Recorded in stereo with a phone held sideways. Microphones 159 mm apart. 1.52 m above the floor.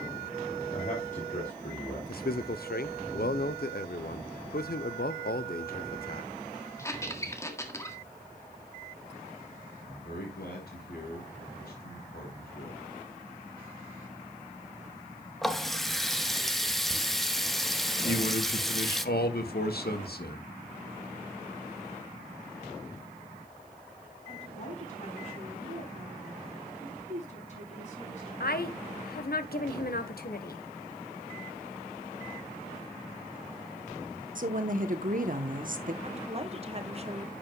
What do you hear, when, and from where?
0.7 s a man speaking: 50° left (ahead or behind), 3 m; by 2.0 s 65° left (ahead or behind), 4 m
2.1 s a man speaking: 70° left (ahead or behind), 0.8 m
6.8 s a squeak: 20° left (ahead or behind), 1.6 m
9.8 s a man speaking: 80° left, 4.5 m
15.4 s a running tap: 5° left (ahead or behind), 1.1 m
18.1 s a man speaking: 75° left (ahead or behind), 1.7 m
24.3 s a woman speaking: 45° left (ahead or behind), 7.5 m
28.4 s a woman speaking: 70° left (ahead or behind), 1.3 m
34.4 s a woman speaking: 55° right (ahead or behind), 1.1 m
36.0 s a woman speaking: 40° right (ahead or behind), 1.8 m